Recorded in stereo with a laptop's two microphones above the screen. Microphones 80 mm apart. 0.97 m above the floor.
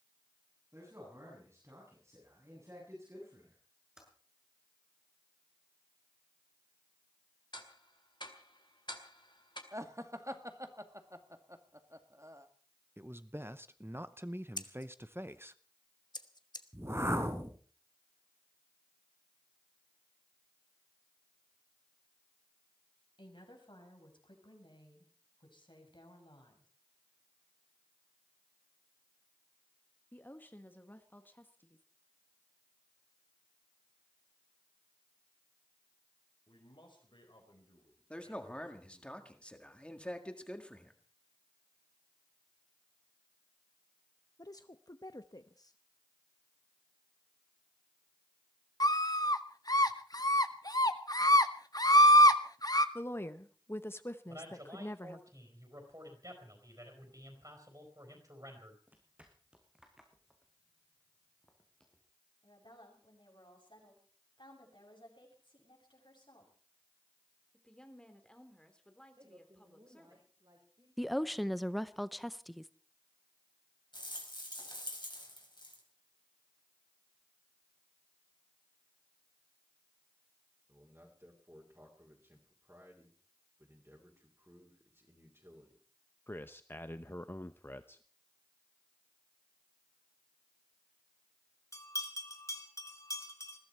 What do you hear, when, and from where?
0.7 s a man speaking: 35° right (ahead or behind), 8 m
4.0 s typing on a keyboard: 5° right (ahead or behind), 7.5 m
7.5 s ticking: 70° left (ahead or behind), 2 m
9.7 s laughter: 40° right (ahead or behind), 2 m
13.0 s a man speaking: 30° right (ahead or behind), 0.7 m
14.6 s scissors: 60° left (ahead or behind), 1.2 m
16.7 s a whoosh: 35° right (ahead or behind), 2 m
23.2 s a woman speaking: 80° left, 5 m
30.1 s a woman speaking: 25° left (ahead or behind), 1.8 m
36.5 s a man speaking: 85° left, 4.5 m
38.1 s a man speaking: 15° left (ahead or behind), 1.7 m
44.4 s a woman speaking: 50° left (ahead or behind), 0.8 m
48.8 s a scream: 55° left (ahead or behind), 1.7 m
53.0 s a woman speaking: 30° left (ahead or behind), 0.8 m
54.3 s a man speaking: 50° right (ahead or behind), 4 m
58.9 s footsteps: 20° right (ahead or behind), 4.5 m; by 62.1 s 15° left (ahead or behind), 6.5 m
62.4 s a woman speaking: 85° left, 7 m
67.5 s a woman speaking: 10° left (ahead or behind), 3.5 m
69.2 s a woman speaking: 70° right (ahead or behind), 4.5 m
71.0 s a woman speaking: centre (ahead or behind), 0.5 m
73.9 s a rattle: 70° left (ahead or behind), 4.5 m
80.7 s a man speaking: 35° right (ahead or behind), 2.5 m
86.3 s a man speaking: 30° left (ahead or behind), 0.7 m
91.7 s a bell: 40° left (ahead or behind), 3 m